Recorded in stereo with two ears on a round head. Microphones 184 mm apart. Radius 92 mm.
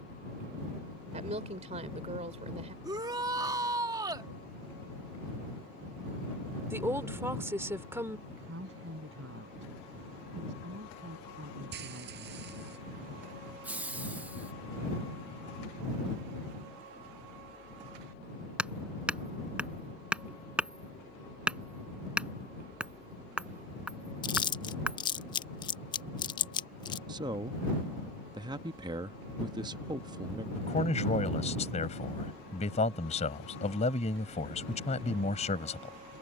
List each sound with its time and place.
1.1 s a woman speaking: 35° right (ahead or behind)
2.8 s a shout: 20° right (ahead or behind)
6.7 s a woman speaking: 15° right (ahead or behind)
8.3 s a woman speaking: 75° right (ahead or behind)
11.7 s frying: 60° right (ahead or behind)
13.6 s laughter: 10° right (ahead or behind)
18.6 s hammering: 5° right (ahead or behind)
24.2 s chewing: 25° left (ahead or behind)
27.1 s a man speaking: 20° right (ahead or behind)
30.6 s a man speaking: 35° left (ahead or behind)